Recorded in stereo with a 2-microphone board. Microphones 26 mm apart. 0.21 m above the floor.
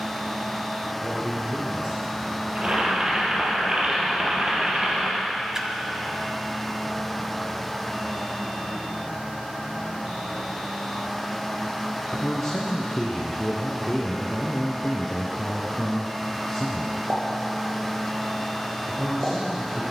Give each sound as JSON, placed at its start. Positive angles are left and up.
{"t": 0.9, "sound": "a man speaking", "side_deg": -35, "distance_m": 5.0}
{"t": 2.5, "sound": "boiling", "side_deg": -30, "distance_m": 3.5}
{"t": 5.5, "sound": "a splash", "side_deg": -15, "distance_m": 1.2}
{"t": 12.1, "sound": "a man speaking", "side_deg": 10, "distance_m": 2.0}
{"t": 17.1, "sound": "a pop", "side_deg": -65, "distance_m": 4.5}
{"t": 18.9, "sound": "a man speaking", "side_deg": -10, "distance_m": 3.5}